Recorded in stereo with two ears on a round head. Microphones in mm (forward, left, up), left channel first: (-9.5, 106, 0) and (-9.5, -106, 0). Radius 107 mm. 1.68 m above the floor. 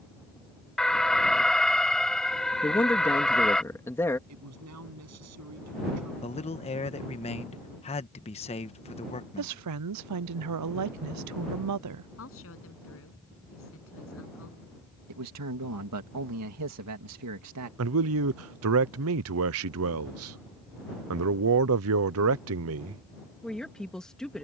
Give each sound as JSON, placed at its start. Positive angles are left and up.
{"t": 0.8, "sound": "an alarm", "side_deg": 5}
{"t": 2.6, "sound": "a man speaking", "side_deg": 10}
{"t": 4.3, "sound": "a man speaking", "side_deg": -75}
{"t": 6.2, "sound": "a man speaking", "side_deg": 25}
{"t": 9.4, "sound": "a woman speaking", "side_deg": -80}
{"t": 12.2, "sound": "a woman speaking", "side_deg": 60}
{"t": 15.1, "sound": "a man speaking", "side_deg": -80}
{"t": 17.8, "sound": "a man speaking", "side_deg": -65}
{"t": 23.4, "sound": "a woman speaking", "side_deg": 5}